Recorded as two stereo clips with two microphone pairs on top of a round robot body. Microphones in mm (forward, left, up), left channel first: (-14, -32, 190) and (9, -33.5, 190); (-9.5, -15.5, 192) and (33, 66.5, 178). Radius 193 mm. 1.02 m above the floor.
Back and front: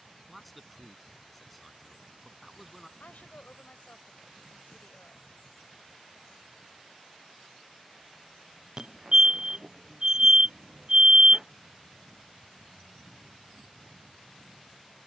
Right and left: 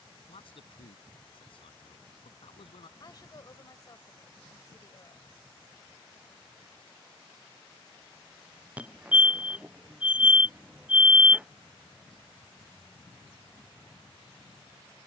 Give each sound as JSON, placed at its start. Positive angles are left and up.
{"t": 0.3, "sound": "a man speaking", "azimuth_deg": -90}
{"t": 3.0, "sound": "a woman speaking", "azimuth_deg": -170}
{"t": 8.8, "sound": "a fire alarm", "azimuth_deg": 25}